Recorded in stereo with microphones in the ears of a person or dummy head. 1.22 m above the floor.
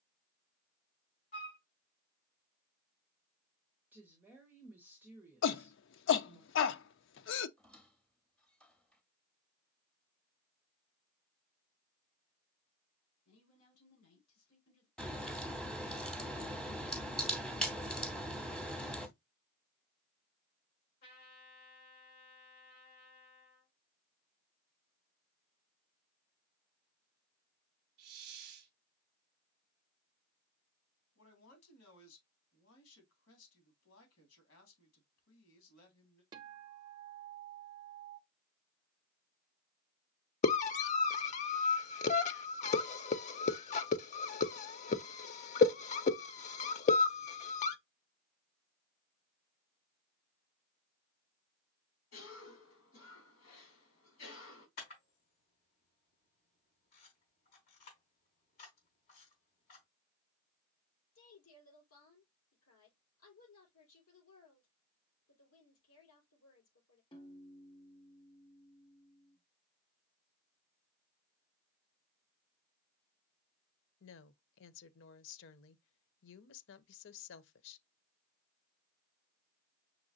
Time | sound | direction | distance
1.3 | a flute | 30° left (ahead or behind) | 0.7 m
3.9 | a woman speaking | 5° right (ahead or behind) | 1.5 m
5.4 | a shout | 65° left (ahead or behind) | 0.5 m
7.6 | a squeak | centre (ahead or behind) | 0.8 m
13.2 | a woman speaking | 80° left | 4 m
15.0 | a crack | centre (ahead or behind) | 0.9 m
21.0 | a trumpet | 55° left (ahead or behind) | 4.5 m
28.0 | a hiss | 50° right (ahead or behind) | 0.7 m
31.1 | a man speaking | 85° left | 2.5 m
36.3 | a guitar | 25° right (ahead or behind) | 0.5 m
40.4 | a scream | 35° left (ahead or behind) | 0.5 m
52.1 | a cough | 75° left (ahead or behind) | 2.5 m
54.8 | a camera shutter | 55° left (ahead or behind) | 3.5 m
61.1 | a woman speaking | 85° left | 5 m
67.1 | a piano | 30° left (ahead or behind) | 1.4 m
74.0 | a woman speaking | 70° left (ahead or behind) | 0.7 m